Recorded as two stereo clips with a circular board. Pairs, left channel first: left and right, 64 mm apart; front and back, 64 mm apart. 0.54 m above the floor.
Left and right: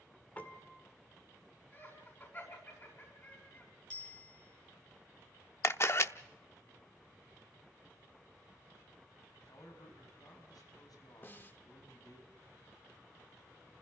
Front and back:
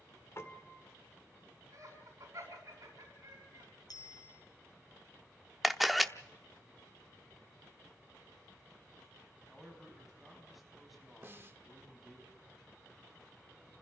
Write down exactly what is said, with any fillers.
However, if God bestows knowledge, will he do it?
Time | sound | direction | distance
0.4 | a piano | 30° left | 2.0 m
1.7 | laughter | 145° left | 5.5 m
3.9 | a bicycle bell | 20° left | 5.5 m
5.6 | a camera shutter | 90° left | 0.7 m
9.5 | a man speaking | 90° left | 5 m
11.2 | a snare drum | 140° left | 1.1 m